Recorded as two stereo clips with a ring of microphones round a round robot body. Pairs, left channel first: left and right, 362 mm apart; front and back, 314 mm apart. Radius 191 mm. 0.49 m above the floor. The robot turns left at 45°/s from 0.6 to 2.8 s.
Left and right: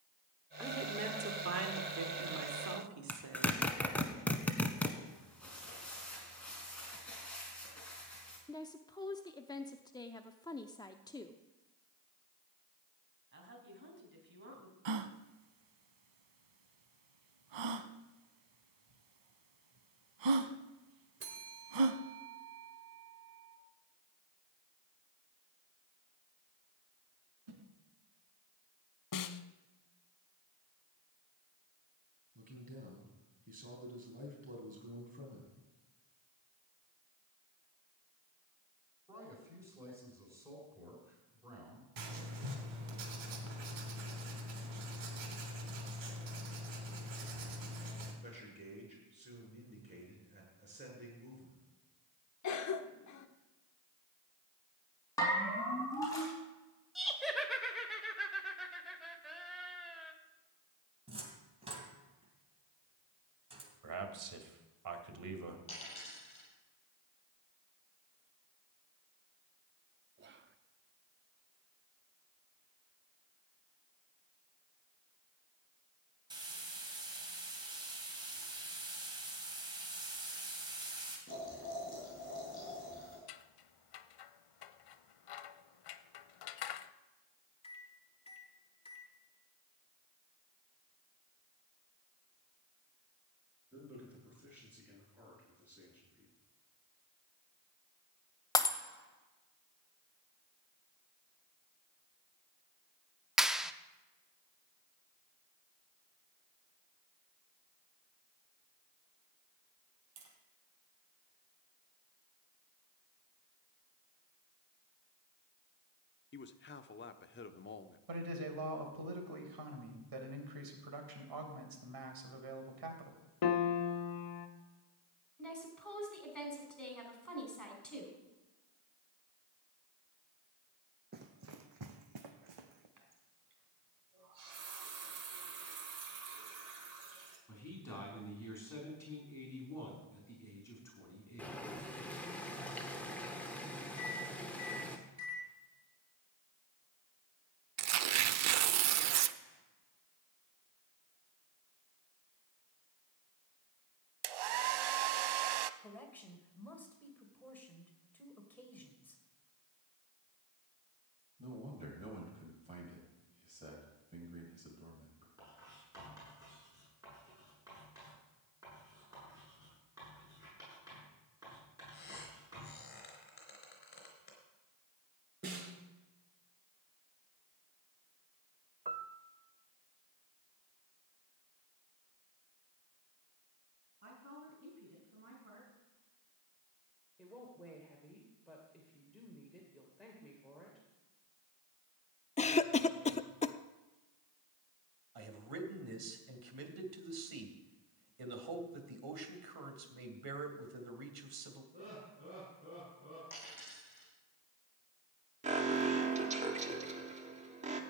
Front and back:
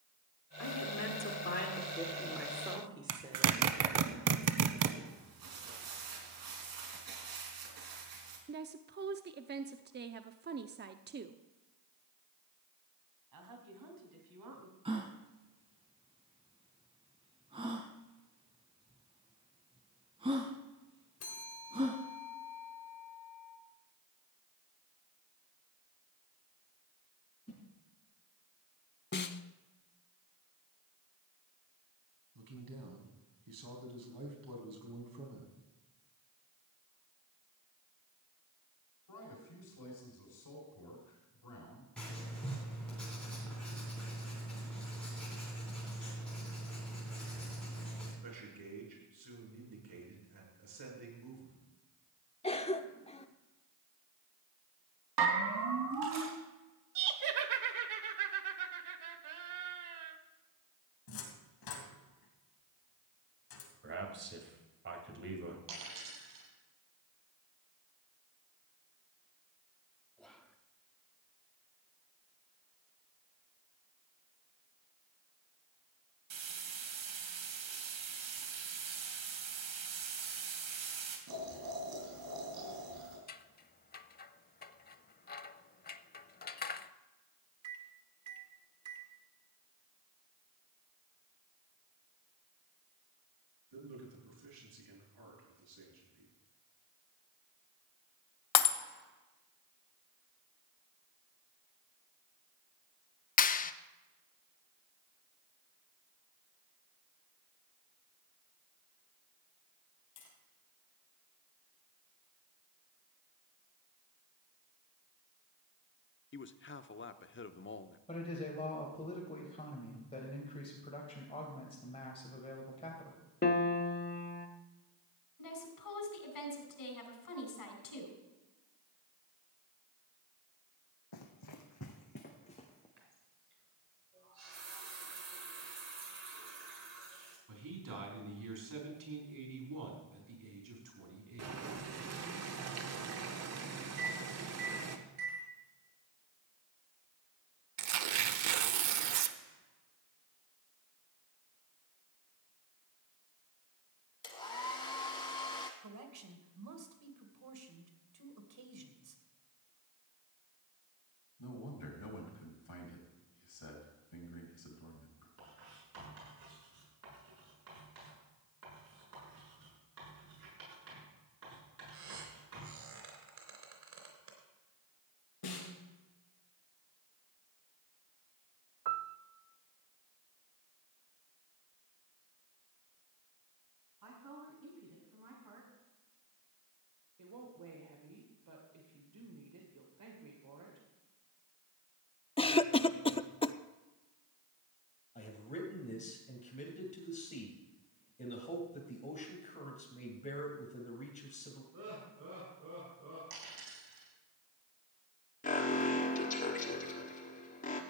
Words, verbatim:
I think it meant to find the gift in myself, he said. And I suppose the events of today have a funny side, too. I'll help you hunt it if you want. Looking down, he saw that his lifeblood was going from him. Fry a few slices of salt pork, brown. Pressure gauge soon indicated an ascending movement. Perhaps if I could leave her. Then look at the proficiency in art of this ancient people. He was half a lap ahead of them all. But it is a law of political economy that an increase in production augments the mass of available capital. And I suppose the events of today have a funny side, too. But he died in the year seventeen eighty-one at the age of twenty-eight. Correction must be proportioned to occasions. No wonder no one could find it, he said, fingering his adornment. I call her impudent for my part. It won't weigh heavy, but if you do need it, you'll thank me for it. I have written this and committed it to the sea in the hope that the ocean currents may bear it within the reach of civil... Detected.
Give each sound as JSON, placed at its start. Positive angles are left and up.
{"t": 0.6, "sound": "a woman speaking", "azimuth_deg": -10, "distance_m": 1.9}
{"t": 3.1, "sound": "a zipper", "azimuth_deg": 175, "distance_m": 1.0}
{"t": 5.0, "sound": "crumpling", "azimuth_deg": 175, "distance_m": 4.5}
{"t": 8.5, "sound": "a woman speaking", "azimuth_deg": 160, "distance_m": 0.8}
{"t": 13.3, "sound": "a woman speaking", "azimuth_deg": -150, "distance_m": 3.5}
{"t": 14.8, "sound": "a gasp", "azimuth_deg": -105, "distance_m": 1.0}
{"t": 21.2, "sound": "a bell", "azimuth_deg": -35, "distance_m": 2.5}
{"t": 27.5, "sound": "a whoosh", "azimuth_deg": -75, "distance_m": 3.5}
{"t": 29.1, "sound": "a snare drum", "azimuth_deg": 55, "distance_m": 0.8}
{"t": 32.4, "sound": "a man speaking", "azimuth_deg": -160, "distance_m": 4.0}
{"t": 39.1, "sound": "a man speaking", "azimuth_deg": -5, "distance_m": 5.0}
{"t": 42.0, "sound": "writing", "azimuth_deg": -85, "distance_m": 3.5}
{"t": 48.2, "sound": "a man speaking", "azimuth_deg": -160, "distance_m": 6.0}
{"t": 52.4, "sound": "a cough", "azimuth_deg": 65, "distance_m": 1.4}
{"t": 55.2, "sound": "a bell", "azimuth_deg": 170, "distance_m": 5.0}
{"t": 57.0, "sound": "laughter", "azimuth_deg": 180, "distance_m": 1.7}
{"t": 61.1, "sound": "a cupboard door", "azimuth_deg": -15, "distance_m": 2.5}
{"t": 63.8, "sound": "a man speaking", "azimuth_deg": -125, "distance_m": 2.0}
{"t": 65.7, "sound": "a dropped coin", "azimuth_deg": 165, "distance_m": 8.0}
{"t": 70.2, "sound": "whispering", "azimuth_deg": -85, "distance_m": 0.7}
{"t": 76.3, "sound": "frying", "azimuth_deg": -170, "distance_m": 3.0}
{"t": 81.3, "sound": "boiling", "azimuth_deg": 155, "distance_m": 5.5}
{"t": 83.3, "sound": "scissors", "azimuth_deg": 60, "distance_m": 0.6}
{"t": 87.6, "sound": "a microwave", "azimuth_deg": 160, "distance_m": 1.7}
{"t": 93.7, "sound": "a man speaking", "azimuth_deg": -175, "distance_m": 8.0}
{"t": 98.5, "sound": "breaking glass", "azimuth_deg": 10, "distance_m": 1.4}
{"t": 103.4, "sound": "a clap", "azimuth_deg": -5, "distance_m": 0.5}
{"t": 110.2, "sound": "tapping", "azimuth_deg": -45, "distance_m": 3.0}
{"t": 116.3, "sound": "a man speaking", "azimuth_deg": 40, "distance_m": 0.9}
{"t": 118.1, "sound": "a man speaking", "azimuth_deg": -75, "distance_m": 3.0}
{"t": 123.4, "sound": "a piano", "azimuth_deg": 60, "distance_m": 1.2}
{"t": 125.4, "sound": "a woman speaking", "azimuth_deg": 0, "distance_m": 4.0}
{"t": 131.1, "sound": "running footsteps", "azimuth_deg": -25, "distance_m": 1.4}
{"t": 133.0, "sound": "a running tap", "azimuth_deg": -120, "distance_m": 3.5}
{"t": 137.5, "sound": "a man speaking", "azimuth_deg": 170, "distance_m": 6.0}
{"t": 141.4, "sound": "boiling", "azimuth_deg": 175, "distance_m": 1.7}
{"t": 144.0, "sound": "a microwave", "azimuth_deg": -165, "distance_m": 7.0}
{"t": 147.8, "sound": "tearing paper", "azimuth_deg": -140, "distance_m": 0.5}
{"t": 154.2, "sound": "a hair dryer", "azimuth_deg": -75, "distance_m": 0.6}
{"t": 155.8, "sound": "a man speaking", "azimuth_deg": 175, "distance_m": 2.5}
{"t": 161.4, "sound": "a man speaking", "azimuth_deg": -20, "distance_m": 3.0}
{"t": 165.4, "sound": "writing", "azimuth_deg": -170, "distance_m": 7.5}
{"t": 171.9, "sound": "a squeak", "azimuth_deg": 155, "distance_m": 3.5}
{"t": 175.4, "sound": "a snare drum", "azimuth_deg": -25, "distance_m": 4.0}
{"t": 178.8, "sound": "a piano", "azimuth_deg": -165, "distance_m": 0.5}
{"t": 184.0, "sound": "a woman speaking", "azimuth_deg": -155, "distance_m": 4.0}
{"t": 187.2, "sound": "a woman speaking", "azimuth_deg": 180, "distance_m": 2.5}
{"t": 192.4, "sound": "a cough", "azimuth_deg": 45, "distance_m": 0.7}
{"t": 195.2, "sound": "a man speaking", "azimuth_deg": -70, "distance_m": 2.5}
{"t": 201.7, "sound": "laughter", "azimuth_deg": -160, "distance_m": 6.5}
{"t": 203.3, "sound": "a dropped coin", "azimuth_deg": -175, "distance_m": 7.5}
{"t": 205.4, "sound": "an alarm", "azimuth_deg": -40, "distance_m": 1.5}